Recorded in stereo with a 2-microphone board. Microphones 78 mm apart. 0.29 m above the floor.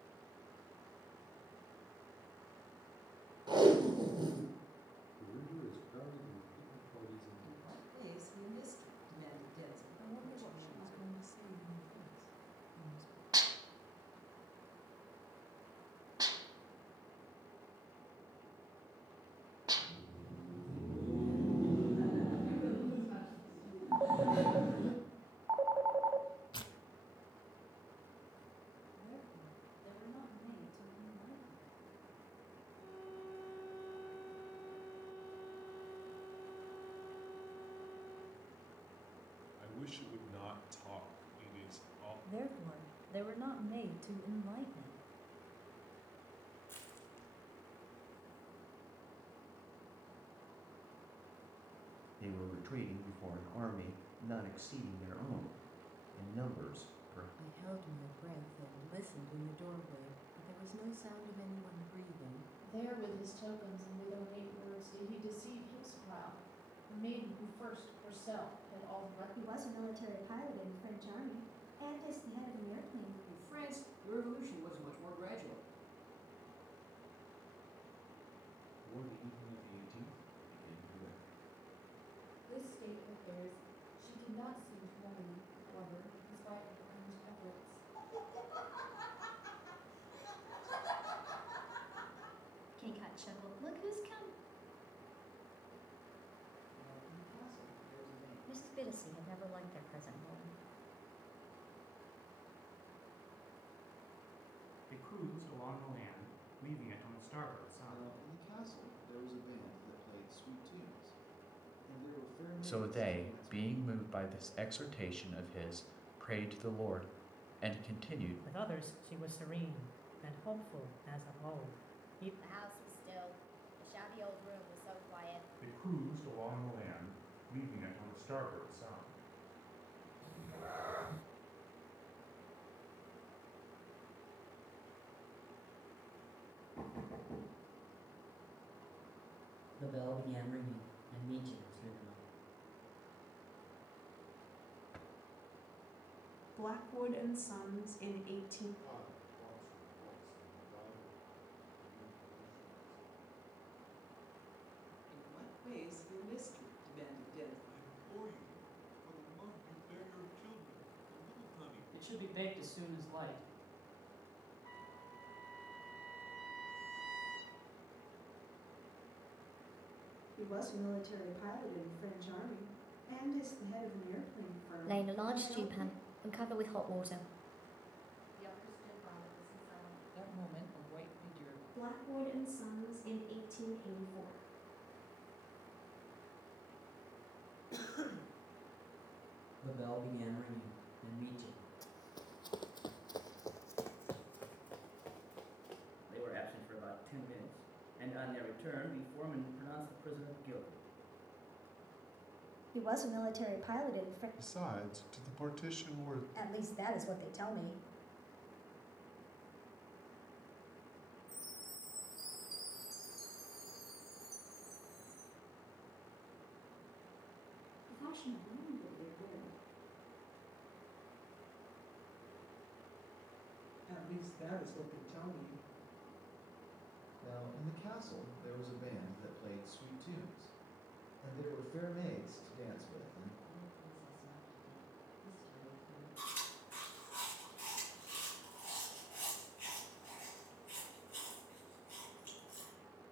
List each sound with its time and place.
3.5 s tape being pulled: 70° right (ahead or behind), 2 m
5.2 s a man speaking: 60° left (ahead or behind), 2.5 m
7.4 s a woman speaking: 55° right (ahead or behind), 2.5 m
10.0 s a woman speaking: 40° left (ahead or behind), 1.2 m
13.3 s dishes clattering: 55° right (ahead or behind), 1.0 m
19.8 s laughter: 45° left (ahead or behind), 5.5 m
23.9 s a phone ringing: 45° right (ahead or behind), 1.1 m
26.5 s tearing paper: 80° left, 0.6 m
29.0 s a woman speaking: 45° left (ahead or behind), 4 m
32.7 s a violin: 45° left (ahead or behind), 7 m
39.6 s a man speaking: 5° right (ahead or behind), 1.7 m
42.2 s a woman speaking: 30° right (ahead or behind), 1.0 m
46.7 s crushing: 30° left (ahead or behind), 2 m
52.2 s a man speaking: 30° right (ahead or behind), 1.2 m
57.4 s a woman speaking: 25° right (ahead or behind), 1.1 m
62.6 s a woman speaking: 30° left (ahead or behind), 7.5 m
69.3 s a woman speaking: 50° right (ahead or behind), 1.9 m
73.3 s a man speaking: 40° right (ahead or behind), 3 m
78.8 s a man speaking: 45° left (ahead or behind), 5 m
82.5 s a woman speaking: 45° left (ahead or behind), 5.5 m
88.0 s laughter: 50° left (ahead or behind), 1.5 m
92.8 s a woman speaking: 10° right (ahead or behind), 2 m
96.8 s a man speaking: 40° left (ahead or behind), 5.5 m
98.5 s a woman speaking: 15° left (ahead or behind), 1.1 m
104.9 s a man speaking: 25° left (ahead or behind), 2.5 m
107.9 s a man speaking: 65° left (ahead or behind), 2 m
112.6 s a man speaking: 10° left (ahead or behind), 1.1 m
118.5 s a man speaking: 15° left (ahead or behind), 1.0 m
122.4 s a woman speaking: 20° right (ahead or behind), 1.1 m
125.6 s a man speaking: 30° right (ahead or behind), 1.6 m
130.2 s a cat meowing: 25° right (ahead or behind), 0.5 m
136.8 s knocking: 20° left (ahead or behind), 5.5 m
139.8 s a man speaking: 5° left (ahead or behind), 5 m
144.9 s a drawer: 5° left (ahead or behind), 0.8 m
146.6 s a woman speaking: 30° left (ahead or behind), 1.7 m
148.8 s a man speaking: 35° left (ahead or behind), 6 m
155.1 s a woman speaking: 5° left (ahead or behind), 2.5 m
157.7 s a man speaking: 5° left (ahead or behind), 2.5 m
161.9 s a man speaking: 55° right (ahead or behind), 2.5 m
164.6 s a trumpet: 40° left (ahead or behind), 7 m
170.4 s a woman speaking: 50° left (ahead or behind), 3.5 m
174.9 s a woman speaking: 20° right (ahead or behind), 1.0 m
178.4 s a woman speaking: 15° left (ahead or behind), 4 m
180.1 s a woman speaking: 15° left (ahead or behind), 1.3 m
181.7 s a woman speaking: 30° left (ahead or behind), 6 m
187.7 s a cough: 50° left (ahead or behind), 1.5 m
189.6 s a man speaking: 35° right (ahead or behind), 3 m
191.8 s running footsteps: 50° left (ahead or behind), 0.8 m; by 195.8 s 10° left (ahead or behind), 1.7 m
196.1 s a man speaking: 25° right (ahead or behind), 3 m
202.7 s a woman speaking: 50° right (ahead or behind), 1.2 m
204.4 s a man speaking: 5° left (ahead or behind), 1.3 m
206.3 s a woman speaking: 40° left (ahead or behind), 1.5 m
211.3 s a chime: centre (ahead or behind), 3.5 m
217.9 s a woman speaking: 55° left (ahead or behind), 3 m
223.9 s a woman speaking: 25° left (ahead or behind), 5.5 m
227.2 s a man speaking: 30° left (ahead or behind), 1.8 m
233.4 s a woman speaking: 30° left (ahead or behind), 6 m
236.2 s chewing: 25° left (ahead or behind), 6 m